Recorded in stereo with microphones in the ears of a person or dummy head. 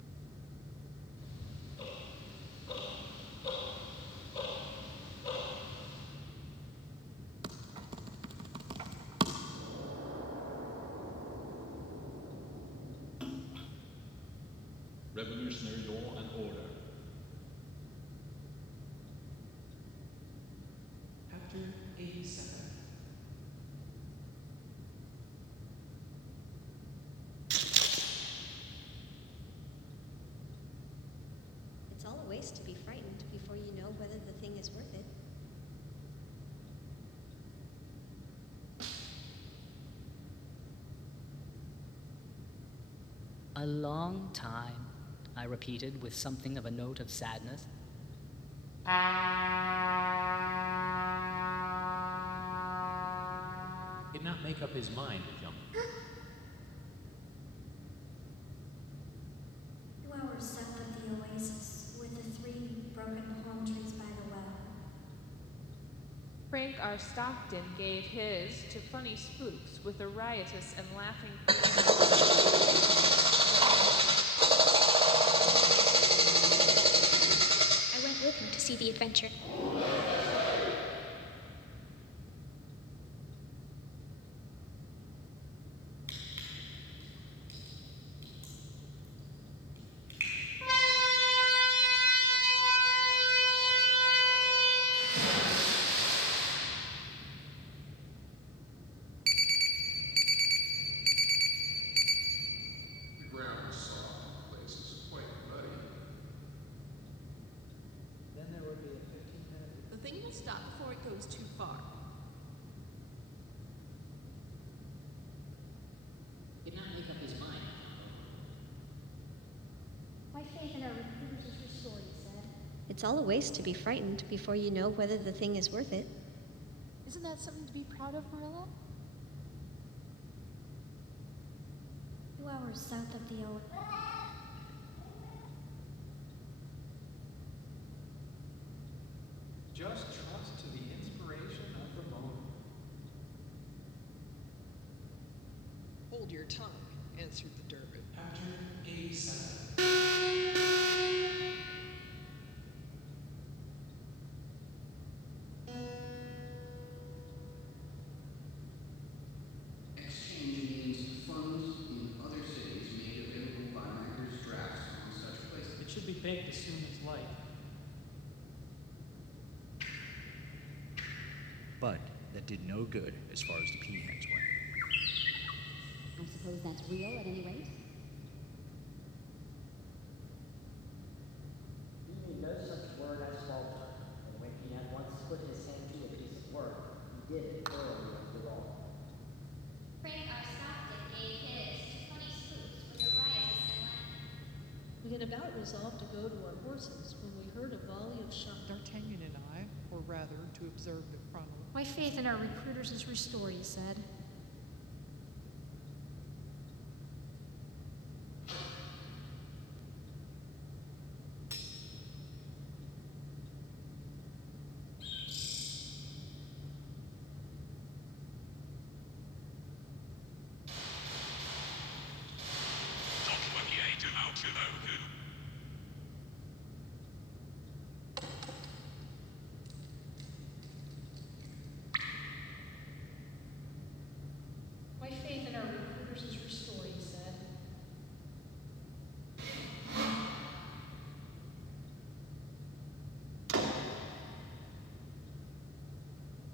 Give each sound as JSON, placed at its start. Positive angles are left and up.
{"t": 1.2, "sound": "ticking", "side_deg": 30, "distance_m": 5.5}
{"t": 7.4, "sound": "typing on a keyboard", "side_deg": -25, "distance_m": 0.7}
{"t": 9.5, "sound": "an explosion", "side_deg": -65, "distance_m": 2.5}
{"t": 13.2, "sound": "a splash", "side_deg": -10, "distance_m": 1.7}
{"t": 15.1, "sound": "a man speaking", "side_deg": -10, "distance_m": 2.5}
{"t": 21.3, "sound": "a woman speaking", "side_deg": -50, "distance_m": 1.9}
{"t": 27.5, "sound": "scissors", "side_deg": -65, "distance_m": 1.1}
{"t": 31.9, "sound": "a woman speaking", "side_deg": 65, "distance_m": 1.7}
{"t": 38.8, "sound": "a snare drum", "side_deg": -75, "distance_m": 1.4}
{"t": 43.5, "sound": "a man speaking", "side_deg": 0, "distance_m": 0.6}
{"t": 48.9, "sound": "a trumpet", "side_deg": 15, "distance_m": 1.6}
{"t": 54.1, "sound": "a man speaking", "side_deg": -15, "distance_m": 1.4}
{"t": 55.7, "sound": "a gasp", "side_deg": -45, "distance_m": 1.4}
{"t": 60.0, "sound": "a woman speaking", "side_deg": 55, "distance_m": 4.5}
{"t": 66.5, "sound": "a woman speaking", "side_deg": 15, "distance_m": 0.7}
{"t": 71.5, "sound": "a drill", "side_deg": -25, "distance_m": 0.6}
{"t": 77.9, "sound": "a woman speaking", "side_deg": 50, "distance_m": 0.9}
{"t": 79.4, "sound": "a shout", "side_deg": 30, "distance_m": 9.0}
{"t": 86.1, "sound": "crushing", "side_deg": -15, "distance_m": 5.5}
{"t": 90.6, "sound": "a siren", "side_deg": 0, "distance_m": 9.0}
{"t": 94.9, "sound": "a splash", "side_deg": -60, "distance_m": 8.5}
{"t": 99.3, "sound": "an alarm", "side_deg": -45, "distance_m": 1.4}
{"t": 103.2, "sound": "a man speaking", "side_deg": -70, "distance_m": 4.0}
{"t": 108.3, "sound": "a man speaking", "side_deg": 35, "distance_m": 1.8}
{"t": 109.9, "sound": "a woman speaking", "side_deg": -60, "distance_m": 1.4}
{"t": 116.7, "sound": "a man speaking", "side_deg": -80, "distance_m": 3.5}
{"t": 120.3, "sound": "a woman speaking", "side_deg": 15, "distance_m": 2.0}
{"t": 122.9, "sound": "a woman speaking", "side_deg": -55, "distance_m": 0.6}
{"t": 127.1, "sound": "a woman speaking", "side_deg": -20, "distance_m": 0.6}
{"t": 132.4, "sound": "a woman speaking", "side_deg": -25, "distance_m": 1.1}
{"t": 133.7, "sound": "a cat meowing", "side_deg": 30, "distance_m": 0.8}
{"t": 139.8, "sound": "a man speaking", "side_deg": 55, "distance_m": 3.5}
{"t": 146.1, "sound": "a woman speaking", "side_deg": 40, "distance_m": 1.1}
{"t": 148.1, "sound": "a woman speaking", "side_deg": -35, "distance_m": 8.5}
{"t": 149.8, "sound": "an alarm", "side_deg": -85, "distance_m": 3.0}
{"t": 155.7, "sound": "a guitar", "side_deg": -40, "distance_m": 5.0}
{"t": 160.0, "sound": "a man speaking", "side_deg": 80, "distance_m": 3.5}
{"t": 165.8, "sound": "a man speaking", "side_deg": 75, "distance_m": 1.2}
{"t": 169.8, "sound": "a whoosh", "side_deg": 35, "distance_m": 4.5}
{"t": 171.8, "sound": "a man speaking", "side_deg": -55, "distance_m": 0.5}
{"t": 173.4, "sound": "a bird", "side_deg": 40, "distance_m": 0.8}
{"t": 176.2, "sound": "a woman speaking", "side_deg": -30, "distance_m": 0.8}
{"t": 182.1, "sound": "a man speaking", "side_deg": 55, "distance_m": 2.5}
{"t": 187.7, "sound": "a clap", "side_deg": -85, "distance_m": 2.0}
{"t": 190.0, "sound": "a woman speaking", "side_deg": -25, "distance_m": 4.0}
{"t": 192.9, "sound": "a bicycle bell", "side_deg": 40, "distance_m": 3.0}
{"t": 195.0, "sound": "a woman speaking", "side_deg": 30, "distance_m": 2.0}
{"t": 198.7, "sound": "a woman speaking", "side_deg": -45, "distance_m": 0.7}
{"t": 201.7, "sound": "a woman speaking", "side_deg": -75, "distance_m": 0.9}
{"t": 208.4, "sound": "a microwave", "side_deg": 40, "distance_m": 7.0}
{"t": 211.5, "sound": "cutlery clinking", "side_deg": -10, "distance_m": 1.2}
{"t": 215.0, "sound": "a bird", "side_deg": 65, "distance_m": 5.5}
{"t": 220.7, "sound": "a gunshot", "side_deg": -40, "distance_m": 6.0}
{"t": 223.2, "sound": "whispering", "side_deg": 55, "distance_m": 0.7}
{"t": 228.2, "sound": "a crack", "side_deg": -25, "distance_m": 2.0}
{"t": 235.0, "sound": "a woman speaking", "side_deg": -5, "distance_m": 5.5}
{"t": 239.4, "sound": "sawing", "side_deg": -60, "distance_m": 2.5}
{"t": 243.5, "sound": "a door slam", "side_deg": -80, "distance_m": 2.5}